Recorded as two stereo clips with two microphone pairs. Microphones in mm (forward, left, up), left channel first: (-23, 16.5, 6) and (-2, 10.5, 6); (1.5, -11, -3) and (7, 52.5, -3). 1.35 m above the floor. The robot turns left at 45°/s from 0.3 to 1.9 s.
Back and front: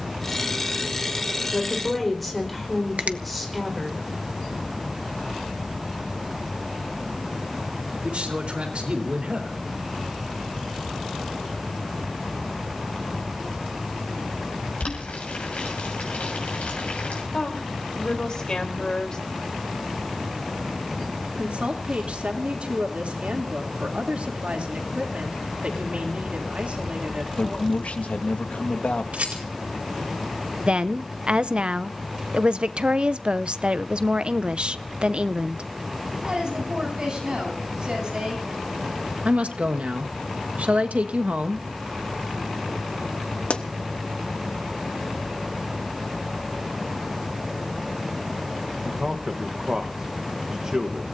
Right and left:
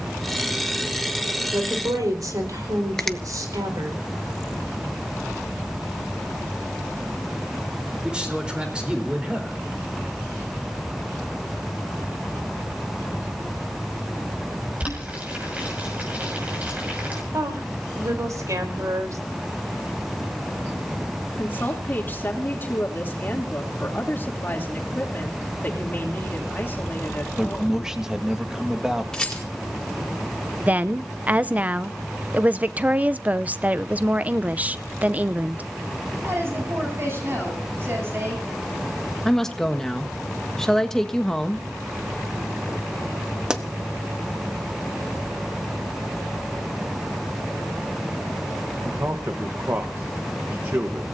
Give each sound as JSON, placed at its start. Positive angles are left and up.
{"t": 1.5, "sound": "a woman speaking", "azimuth_deg": 95, "distance_m": 4.5}
{"t": 3.0, "sound": "a finger snap", "azimuth_deg": -10, "distance_m": 0.9}
{"t": 8.0, "sound": "a man speaking", "azimuth_deg": 15, "distance_m": 4.0}
{"t": 14.8, "sound": "boiling", "azimuth_deg": 150, "distance_m": 6.5}
{"t": 17.3, "sound": "a woman speaking", "azimuth_deg": 110, "distance_m": 4.0}
{"t": 21.4, "sound": "a woman speaking", "azimuth_deg": -40, "distance_m": 3.0}
{"t": 27.4, "sound": "a man speaking", "azimuth_deg": 165, "distance_m": 1.7}
{"t": 29.1, "sound": "a rattle", "azimuth_deg": -10, "distance_m": 4.5}
{"t": 30.7, "sound": "a woman speaking", "azimuth_deg": 25, "distance_m": 0.6}
{"t": 36.2, "sound": "a woman speaking", "azimuth_deg": 40, "distance_m": 9.5}
{"t": 39.2, "sound": "a woman speaking", "azimuth_deg": -10, "distance_m": 1.3}
{"t": 43.5, "sound": "a pop", "azimuth_deg": 160, "distance_m": 1.0}
{"t": 48.9, "sound": "a man speaking", "azimuth_deg": 40, "distance_m": 1.2}